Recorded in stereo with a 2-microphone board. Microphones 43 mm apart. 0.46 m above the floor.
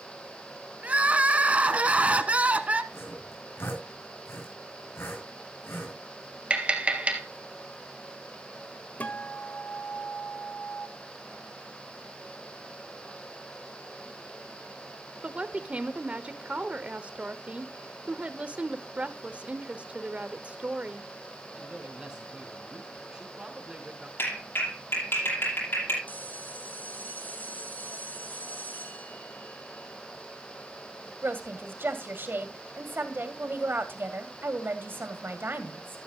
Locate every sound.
0.8 s crying: 35° right (ahead or behind), 1.0 m
2.9 s sawing: 65° left (ahead or behind), 7 m
6.5 s tapping: 30° right (ahead or behind), 2 m
9.0 s a guitar: 35° left (ahead or behind), 1.4 m
15.2 s a woman speaking: 30° right (ahead or behind), 1.2 m
21.6 s a man speaking: 15° right (ahead or behind), 4.5 m
24.2 s a clap: 60° left (ahead or behind), 9.5 m
26.1 s a bell: 40° left (ahead or behind), 1.7 m
31.2 s a woman speaking: 55° right (ahead or behind), 2.5 m